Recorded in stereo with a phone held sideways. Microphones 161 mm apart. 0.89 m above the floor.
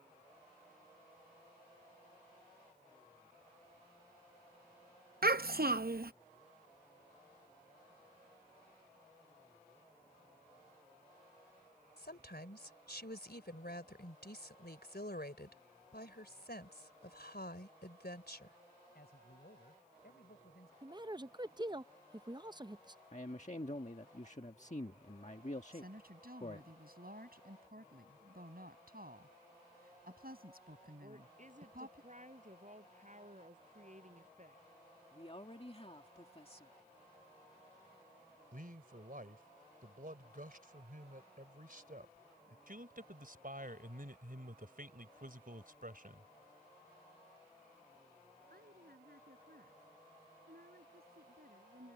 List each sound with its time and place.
5.2 s a child speaking: 70° right (ahead or behind)
12.0 s a woman speaking: 85° left
18.9 s a man speaking: 80° left
20.8 s a man speaking: 25° right (ahead or behind)
23.1 s a man speaking: 45° left (ahead or behind)
25.7 s a woman speaking: 65° right (ahead or behind)
31.0 s a woman speaking: 50° right (ahead or behind)
35.1 s a woman speaking: 35° left (ahead or behind)
38.5 s a man speaking: 60° right (ahead or behind)
42.7 s a man speaking: 60° right (ahead or behind)
48.5 s a woman speaking: 70° right (ahead or behind)